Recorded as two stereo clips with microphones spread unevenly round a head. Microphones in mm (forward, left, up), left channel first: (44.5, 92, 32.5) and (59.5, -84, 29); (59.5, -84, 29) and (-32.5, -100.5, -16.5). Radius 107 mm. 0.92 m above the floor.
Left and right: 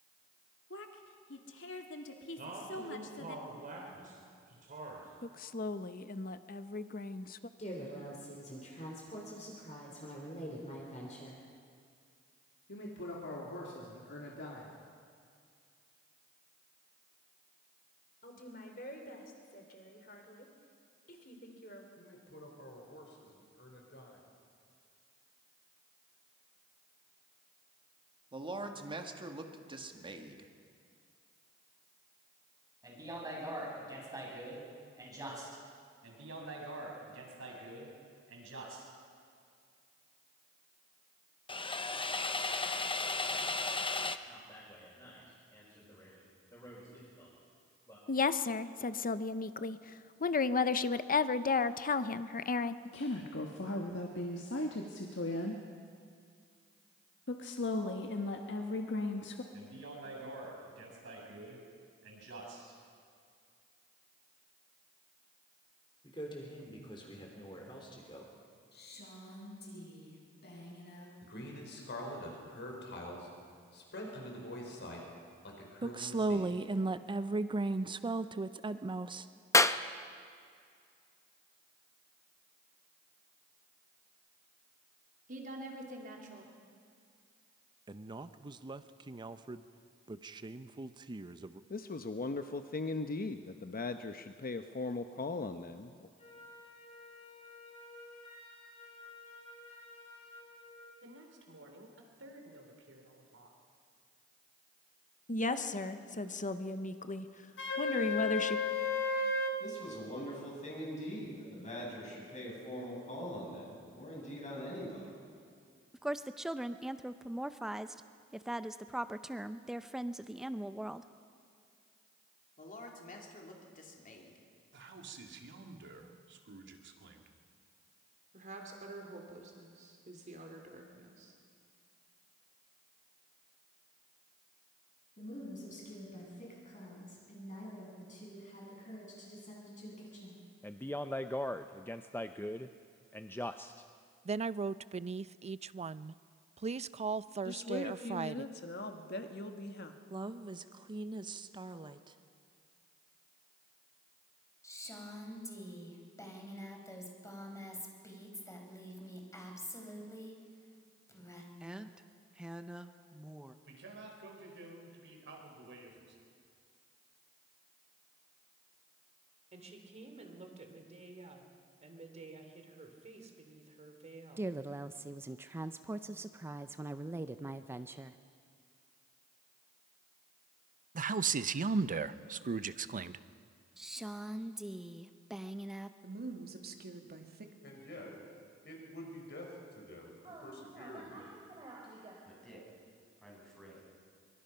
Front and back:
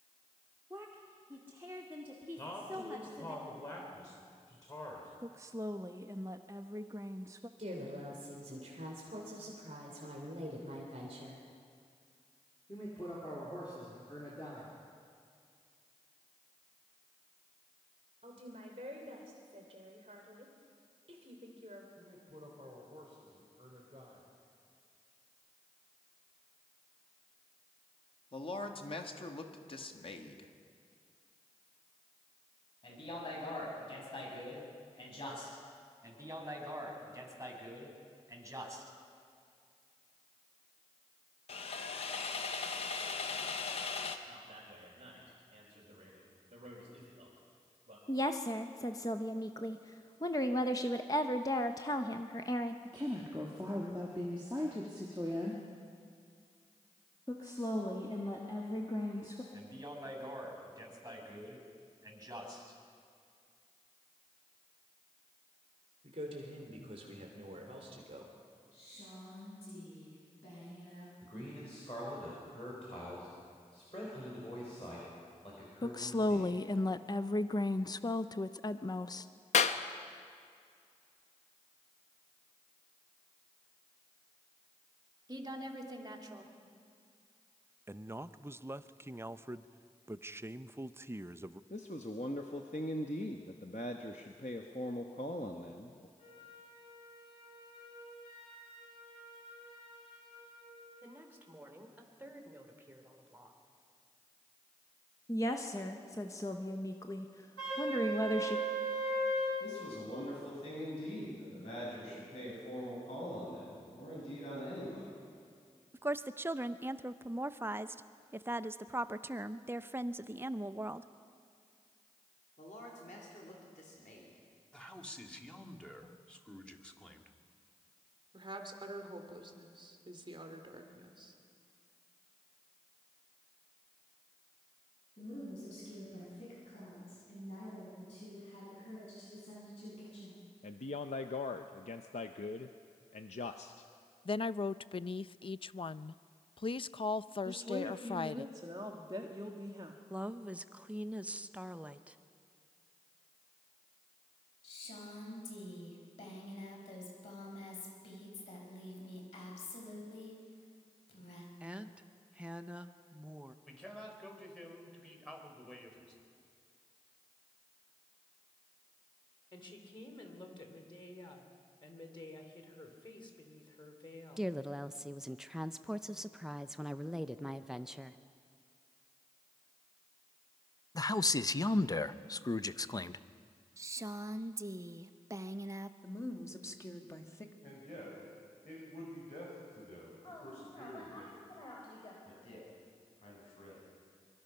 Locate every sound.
0.7 s a woman speaking: 115° left, 2 m
2.4 s a man speaking: 45° right, 3.5 m
5.2 s a woman speaking: 135° left, 0.7 m
7.6 s a woman speaking: 155° left, 3 m
12.7 s a man speaking: 85° left, 2.5 m
18.2 s a woman speaking: 145° left, 2.5 m
22.0 s a man speaking: 130° left, 4 m
28.3 s a man speaking: 25° right, 1.8 m
32.8 s a man speaking: 15° right, 8.5 m
36.0 s a man speaking: 110° right, 5.5 m
41.5 s sawing: 45° left, 0.9 m
44.3 s a man speaking: 170° left, 5 m
48.1 s a woman speaking: 90° left, 0.7 m
52.9 s a woman speaking: 120° left, 1.4 m
57.3 s a woman speaking: 90° left, 1.3 m
59.5 s a man speaking: 120° right, 7.5 m
66.0 s a man speaking: 165° left, 3.5 m
68.7 s a woman speaking: 70° left, 8.5 m
71.2 s a man speaking: 75° left, 4.5 m
75.8 s a woman speaking: 50° right, 0.6 m
79.5 s a clap: 20° left, 0.7 m
85.3 s a woman speaking: 135° right, 3 m
87.9 s a man speaking: 145° right, 0.6 m
91.7 s a man speaking: 55° left, 0.8 m
96.2 s a flute: 45° left, 8 m
101.0 s a woman speaking: 105° right, 3.5 m
105.3 s a woman speaking: 95° left, 1.1 m
107.6 s a flute: 85° left, 2.5 m
109.6 s a man speaking: 45° left, 8 m
115.9 s a woman speaking: 170° right, 0.6 m
122.6 s a man speaking: 55° left, 3 m
124.7 s a man speaking: 75° right, 2.5 m
128.3 s a woman speaking: 140° right, 3 m
135.2 s a woman speaking: 50° left, 9.5 m
140.6 s a man speaking: 20° left, 0.6 m
144.2 s a woman speaking: 35° right, 0.5 m
147.4 s a woman speaking: 130° left, 1.5 m
150.1 s a woman speaking: 140° right, 0.8 m
154.6 s a woman speaking: 20° left, 4.5 m
161.6 s a woman speaking: 165° right, 0.9 m
163.7 s a man speaking: 75° right, 5 m
169.5 s a woman speaking: 35° right, 3.5 m
174.4 s a woman speaking: 150° right, 0.6 m
180.9 s a man speaking: 55° right, 0.8 m
183.8 s a woman speaking: 170° right, 0.8 m
186.0 s a woman speaking: 60° right, 2 m
187.6 s a man speaking: 70° left, 5 m
190.2 s a woman speaking: 25° right, 4 m
192.2 s a man speaking: 10° left, 9 m